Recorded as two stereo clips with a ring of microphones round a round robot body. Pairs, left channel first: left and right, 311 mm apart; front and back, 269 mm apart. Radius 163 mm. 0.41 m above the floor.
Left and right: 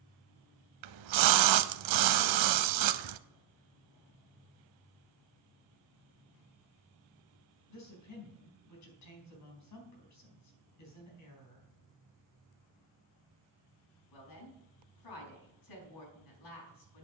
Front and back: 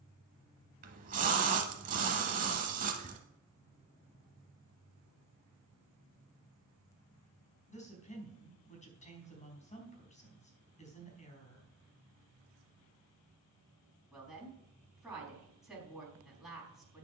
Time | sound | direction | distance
0.8 | a splash | 115° right | 0.7 m
7.7 | a woman speaking | 60° left | 4 m
14.1 | a woman speaking | 90° left | 4 m